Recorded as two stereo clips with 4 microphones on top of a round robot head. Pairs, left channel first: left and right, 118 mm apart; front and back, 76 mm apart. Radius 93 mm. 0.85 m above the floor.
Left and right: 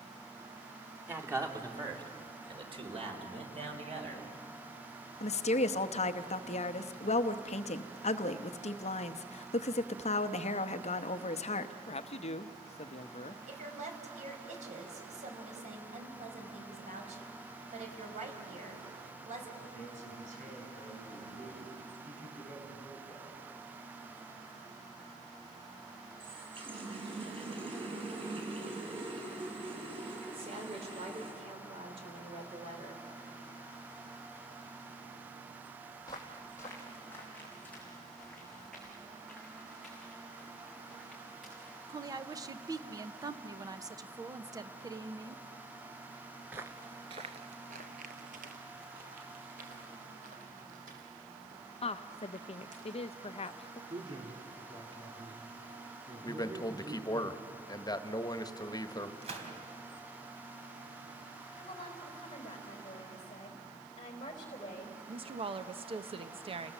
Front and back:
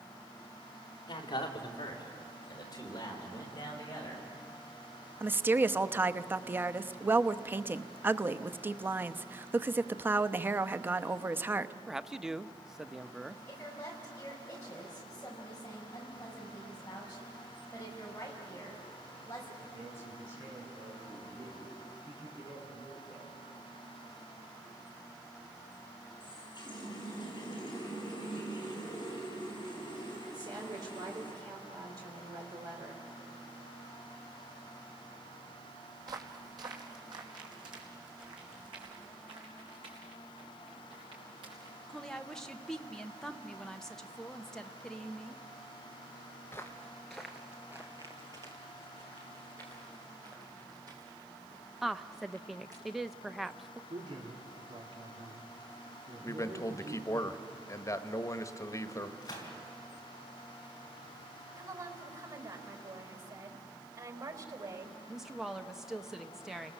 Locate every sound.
1.1 s a man speaking: 20° right, 2.5 m; by 4.2 s 60° right, 5.5 m
5.2 s a woman speaking: 120° left, 0.8 m
11.9 s a man speaking: 100° left, 0.9 m
13.5 s a woman speaking: 70° right, 5 m
19.6 s a man speaking: 115° right, 7 m
26.2 s a running tap: 45° right, 6 m
30.3 s a woman speaking: 135° right, 3.5 m
36.0 s footsteps: 155° left, 2 m; by 41.8 s straight behind, 6 m
41.9 s a woman speaking: 75° right, 1.0 m
46.4 s footsteps: 25° right, 0.8 m; by 52.8 s 120° right, 4 m
51.8 s a woman speaking: 95° left, 0.5 m
53.9 s a man speaking: 145° right, 2 m
56.2 s a man speaking: 40° left, 1.3 m
59.2 s a gunshot: 55° right, 3.5 m
61.6 s a woman speaking: 150° left, 4 m
65.1 s a woman speaking: 95° right, 1.2 m